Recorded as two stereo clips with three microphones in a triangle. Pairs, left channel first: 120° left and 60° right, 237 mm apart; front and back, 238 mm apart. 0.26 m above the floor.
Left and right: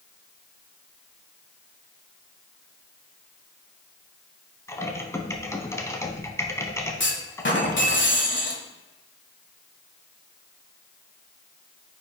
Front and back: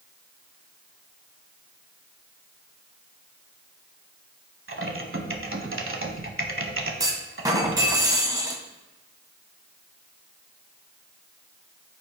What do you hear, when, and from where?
4.7 s typing on a keyboard: 165° right, 0.9 m
7.0 s a clunk: 110° left, 1.3 m